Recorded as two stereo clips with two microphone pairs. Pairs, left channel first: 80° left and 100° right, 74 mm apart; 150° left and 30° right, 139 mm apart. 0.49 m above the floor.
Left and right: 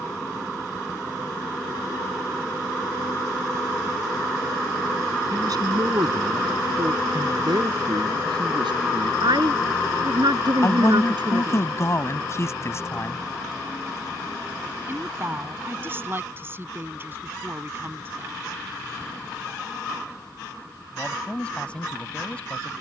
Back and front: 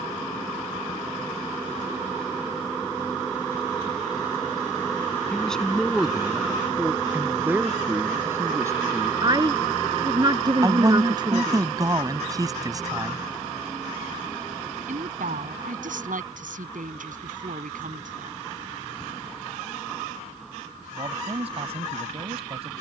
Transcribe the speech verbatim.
Miss Morgan will convert you to this tree. I have not given him an opportunity. I will go in peace this time. In the bow, I dislike to see dangers before we come to them. While the film is passing through the various parts of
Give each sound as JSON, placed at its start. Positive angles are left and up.
{"t": 5.3, "sound": "a man speaking", "azimuth_deg": -130}
{"t": 9.2, "sound": "a woman speaking", "azimuth_deg": -90}
{"t": 10.6, "sound": "a man speaking", "azimuth_deg": 30}
{"t": 14.9, "sound": "a woman speaking", "azimuth_deg": -40}
{"t": 21.0, "sound": "a man speaking", "azimuth_deg": 10}